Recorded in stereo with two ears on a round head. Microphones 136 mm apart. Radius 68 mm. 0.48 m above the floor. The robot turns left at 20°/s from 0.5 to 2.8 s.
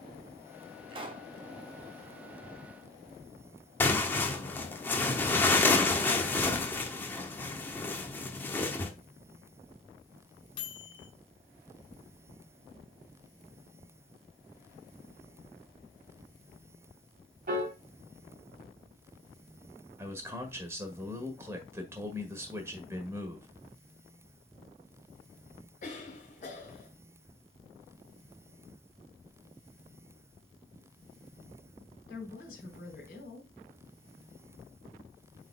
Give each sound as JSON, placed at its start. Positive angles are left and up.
{"t": 0.9, "sound": "a pop", "side_deg": -35, "distance_m": 1.0}
{"t": 3.8, "sound": "tearing paper", "side_deg": 15, "distance_m": 1.1}
{"t": 10.6, "sound": "a microwave", "side_deg": 30, "distance_m": 1.0}
{"t": 17.5, "sound": "a piano", "side_deg": -55, "distance_m": 2.5}
{"t": 20.0, "sound": "a man speaking", "side_deg": -15, "distance_m": 1.6}
{"t": 25.8, "sound": "a cough", "side_deg": 50, "distance_m": 3.0}
{"t": 32.1, "sound": "a woman speaking", "side_deg": 65, "distance_m": 3.5}